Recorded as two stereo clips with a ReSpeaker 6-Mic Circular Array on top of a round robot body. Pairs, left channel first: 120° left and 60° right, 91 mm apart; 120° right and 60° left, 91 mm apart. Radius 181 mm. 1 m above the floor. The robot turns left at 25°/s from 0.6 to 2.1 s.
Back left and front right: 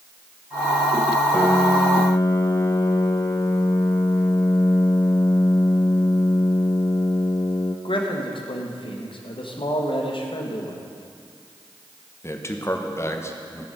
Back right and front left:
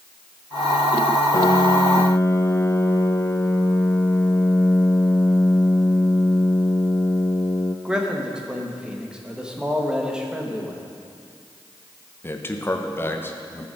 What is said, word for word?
Griffins, explained Phoenix, are the small, reddish, friendly ones. They have two carpet bags,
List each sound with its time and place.
1.3 s a piano: 165° right, 0.5 m; by 7.8 s 175° left, 0.5 m
7.8 s a man speaking: 140° left, 1.7 m
12.2 s a man speaking: 175° left, 1.3 m